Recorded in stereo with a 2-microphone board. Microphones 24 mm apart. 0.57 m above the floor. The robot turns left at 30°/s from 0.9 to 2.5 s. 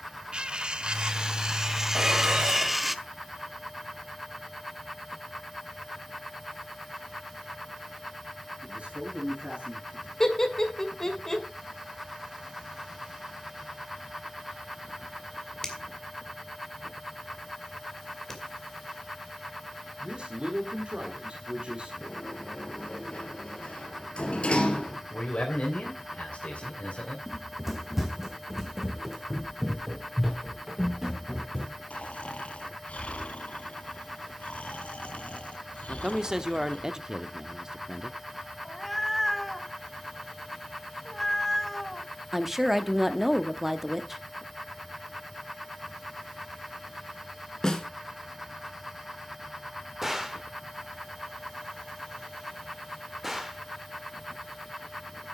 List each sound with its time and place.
0.3 s cutlery clinking: 120° right, 0.6 m; by 3.0 s 170° right, 0.6 m
1.9 s dishes clattering: 25° right (ahead or behind), 1.4 m; by 3.0 s 40° right (ahead or behind), 1.4 m
8.6 s a man speaking: 60° right (ahead or behind), 6 m
10.2 s laughter: 20° left (ahead or behind), 1.9 m
15.6 s a finger snap: 20° left (ahead or behind), 2.5 m
20.0 s a man speaking: 50° right (ahead or behind), 1.7 m
22.0 s a sliding door: 55° left (ahead or behind), 2.5 m
25.1 s a man speaking: 65° left (ahead or behind), 3 m
27.3 s running footsteps: 10° right (ahead or behind), 1.9 m; by 31.7 s 20° right (ahead or behind), 4 m
31.9 s snoring: 80° left, 1.6 m
35.9 s a man speaking: 30° right (ahead or behind), 0.8 m
38.6 s a cat meowing: 5° left (ahead or behind), 0.7 m
42.3 s a woman speaking: 15° right (ahead or behind), 0.8 m
47.6 s a snare drum: 25° left (ahead or behind), 1.8 m
50.0 s a gunshot: 15° right (ahead or behind), 1.3 m